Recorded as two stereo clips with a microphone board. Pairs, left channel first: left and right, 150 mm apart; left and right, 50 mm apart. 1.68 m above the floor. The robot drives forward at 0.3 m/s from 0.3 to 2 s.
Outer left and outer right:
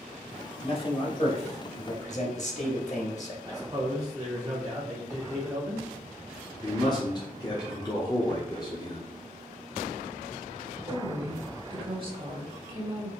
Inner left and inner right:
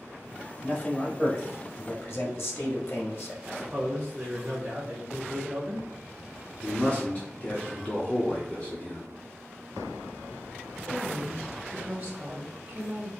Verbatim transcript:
Nothing on earth to represent the state of things. I suppose there is no doubt that you can leave it open? You mustn't get into a hole like this again.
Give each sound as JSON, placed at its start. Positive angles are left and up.
{"t": 0.6, "sound": "a man speaking", "side_deg": 40, "distance_m": 1.3}
{"t": 3.5, "sound": "a man speaking", "side_deg": -25, "distance_m": 0.7}
{"t": 6.6, "sound": "a man speaking", "side_deg": 25, "distance_m": 0.7}
{"t": 10.9, "sound": "a woman speaking", "side_deg": -35, "distance_m": 1.3}